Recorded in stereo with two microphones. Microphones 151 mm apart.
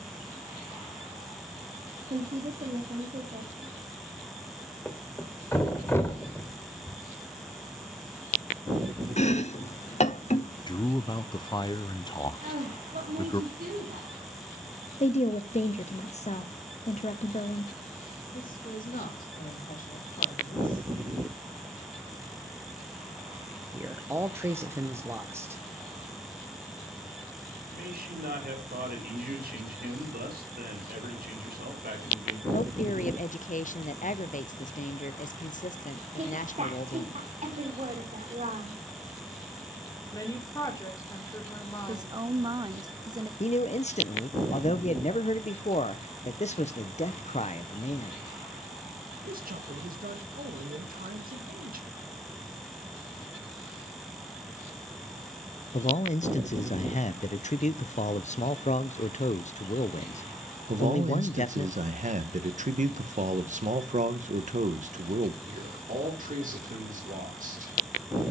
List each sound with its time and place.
2.1 s a woman speaking: 45° right (ahead or behind), 3.5 m
4.8 s a thud: 15° left (ahead or behind), 2 m
9.2 s chopping: 50° left (ahead or behind), 0.8 m
10.7 s a man speaking: 30° left (ahead or behind), 0.5 m
12.4 s a woman speaking: 75° right (ahead or behind), 3.5 m
15.0 s a woman speaking: 45° left (ahead or behind), 0.7 m
18.3 s a woman speaking: 65° left (ahead or behind), 3.5 m
23.7 s a man speaking: 15° right (ahead or behind), 0.8 m
27.7 s a man speaking: 90° right, 5.5 m
32.5 s a woman speaking: 60° left (ahead or behind), 0.6 m
36.1 s a woman speaking: 50° right (ahead or behind), 5 m
40.1 s a woman speaking: 25° left (ahead or behind), 3 m
41.9 s a woman speaking: 25° right (ahead or behind), 0.6 m
43.4 s a man speaking: 50° left (ahead or behind), 0.8 m
49.2 s a man speaking: 70° right (ahead or behind), 1.8 m
55.7 s a man speaking: 50° left (ahead or behind), 0.6 m
60.7 s a man speaking: 55° right (ahead or behind), 1.2 m
65.5 s a man speaking: 60° right (ahead or behind), 5.5 m